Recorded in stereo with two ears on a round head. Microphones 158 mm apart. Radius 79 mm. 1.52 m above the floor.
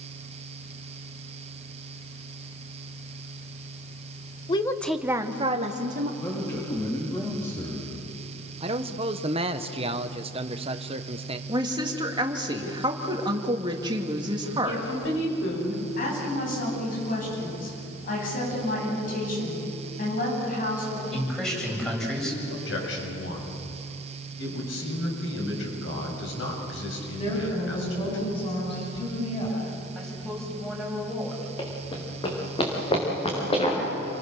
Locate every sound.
4.5 s a woman speaking: 25° left (ahead or behind), 1.3 m; by 6.1 s 50° right (ahead or behind), 2 m
6.2 s a man speaking: 15° left (ahead or behind), 3.5 m
8.6 s a man speaking: 30° right (ahead or behind), 0.9 m
11.5 s a woman speaking: 25° right (ahead or behind), 2.5 m
14.6 s a woman speaking: 80° left, 8.5 m
16.0 s a woman speaking: 50° left (ahead or behind), 9.5 m
21.1 s a man speaking: 5° left (ahead or behind), 8 m
22.5 s a man speaking: 75° left (ahead or behind), 7.5 m
27.2 s a woman speaking: 35° left (ahead or behind), 6 m
29.9 s a woman speaking: 5° left (ahead or behind), 8 m
31.6 s running footsteps: 25° left (ahead or behind), 5.5 m; by 33.8 s 30° left (ahead or behind), 7 m